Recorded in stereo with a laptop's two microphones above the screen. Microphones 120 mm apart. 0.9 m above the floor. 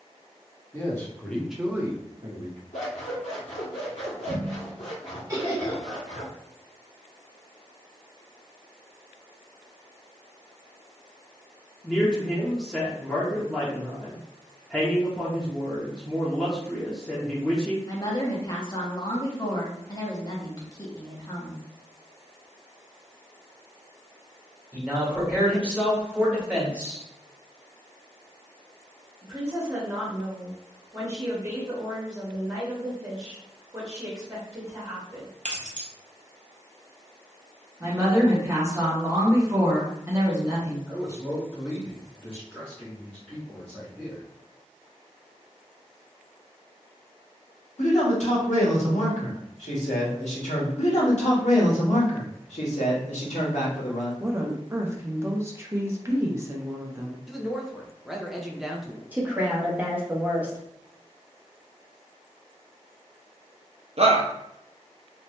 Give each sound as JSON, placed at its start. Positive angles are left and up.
{"t": 0.7, "sound": "a man speaking", "side_deg": 25, "distance_m": 1.7}
{"t": 2.7, "sound": "scissors", "side_deg": 75, "distance_m": 1.6}
{"t": 5.3, "sound": "laughter", "side_deg": -25, "distance_m": 1.5}
{"t": 11.8, "sound": "a man speaking", "side_deg": 5, "distance_m": 1.0}
{"t": 17.9, "sound": "a woman speaking", "side_deg": 35, "distance_m": 0.9}
{"t": 24.7, "sound": "a man speaking", "side_deg": -10, "distance_m": 1.4}
{"t": 29.2, "sound": "a woman speaking", "side_deg": -20, "distance_m": 1.3}
{"t": 35.5, "sound": "keys jangling", "side_deg": -80, "distance_m": 0.9}
{"t": 37.8, "sound": "a woman speaking", "side_deg": -25, "distance_m": 1.6}
{"t": 40.9, "sound": "a man speaking", "side_deg": 0, "distance_m": 1.3}
{"t": 47.8, "sound": "a man speaking", "side_deg": 75, "distance_m": 1.6}
{"t": 50.8, "sound": "a man speaking", "side_deg": 70, "distance_m": 1.4}
{"t": 54.2, "sound": "a woman speaking", "side_deg": -20, "distance_m": 0.6}
{"t": 57.3, "sound": "a man speaking", "side_deg": -5, "distance_m": 0.7}
{"t": 59.1, "sound": "a woman speaking", "side_deg": -15, "distance_m": 0.9}
{"t": 64.0, "sound": "a shout", "side_deg": -60, "distance_m": 0.9}